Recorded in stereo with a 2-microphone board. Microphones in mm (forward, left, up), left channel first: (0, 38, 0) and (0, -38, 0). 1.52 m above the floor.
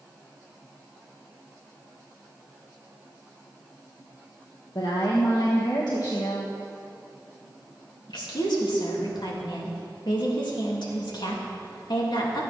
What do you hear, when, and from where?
4.8 s a woman speaking: 70° left (ahead or behind), 1.5 m
8.1 s a woman speaking: 75° left (ahead or behind), 2.5 m